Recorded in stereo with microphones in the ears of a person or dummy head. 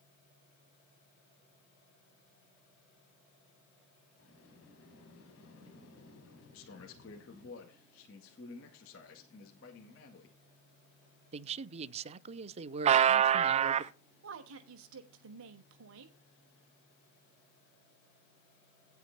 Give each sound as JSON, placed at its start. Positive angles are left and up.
{"t": 4.2, "sound": "a sliding door", "side_deg": 70, "distance_m": 2.5}
{"t": 6.5, "sound": "a man speaking", "side_deg": 75, "distance_m": 2.0}
{"t": 11.3, "sound": "a man speaking", "side_deg": -35, "distance_m": 0.5}
{"t": 12.8, "sound": "a buzzer", "side_deg": -35, "distance_m": 0.5}
{"t": 14.2, "sound": "a woman speaking", "side_deg": -75, "distance_m": 1.2}